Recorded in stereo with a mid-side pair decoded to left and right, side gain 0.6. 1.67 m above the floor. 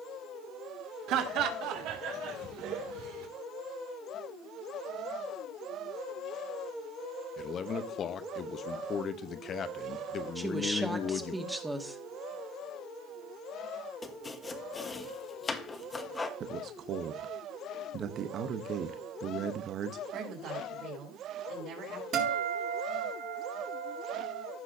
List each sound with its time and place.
1.1 s laughter: 65° right, 1.7 m; by 3.3 s 70° right, 3.5 m
7.4 s a man speaking: 45° left, 0.9 m
10.3 s a woman speaking: 5° right, 1.9 m
14.0 s chopping: 25° left, 1.3 m
16.4 s a man speaking: 50° right, 0.9 m
20.1 s a woman speaking: 55° right, 5 m
22.1 s a guitar: 50° right, 5 m